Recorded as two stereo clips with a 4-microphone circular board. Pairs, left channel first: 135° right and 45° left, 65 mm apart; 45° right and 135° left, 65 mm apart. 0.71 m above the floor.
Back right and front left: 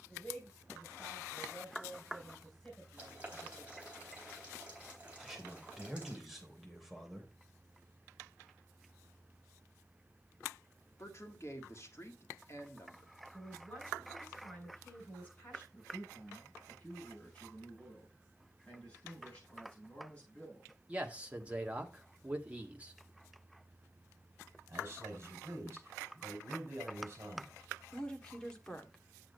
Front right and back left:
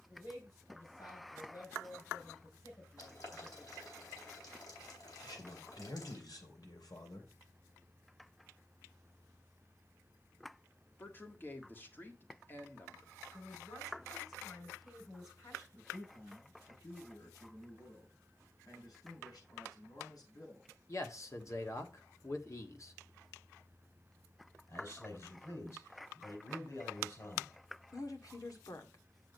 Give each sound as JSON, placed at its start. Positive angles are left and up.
{"t": 0.1, "sound": "a man speaking", "azimuth_deg": -60, "distance_m": 3.5}
{"t": 3.0, "sound": "boiling", "azimuth_deg": -25, "distance_m": 4.0}
{"t": 5.2, "sound": "a man speaking", "azimuth_deg": -45, "distance_m": 3.0}
{"t": 11.0, "sound": "a man speaking", "azimuth_deg": -100, "distance_m": 1.8}
{"t": 13.3, "sound": "a man speaking", "azimuth_deg": -70, "distance_m": 7.0}
{"t": 15.7, "sound": "a man speaking", "azimuth_deg": -65, "distance_m": 8.0}
{"t": 20.9, "sound": "a man speaking", "azimuth_deg": -20, "distance_m": 1.4}
{"t": 24.7, "sound": "a man speaking", "azimuth_deg": -10, "distance_m": 4.0}
{"t": 27.9, "sound": "a woman speaking", "azimuth_deg": -60, "distance_m": 1.6}